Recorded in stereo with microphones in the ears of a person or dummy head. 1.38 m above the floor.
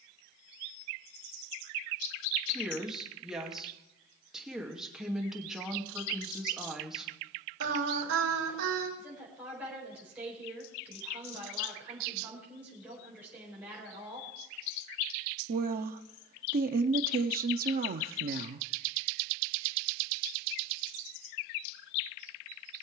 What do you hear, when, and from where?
2.5 s a woman speaking: centre (ahead or behind), 2 m
7.6 s singing: 85° right, 3 m
9.0 s a woman speaking: 5° right (ahead or behind), 5 m
15.5 s a woman speaking: 55° right (ahead or behind), 0.7 m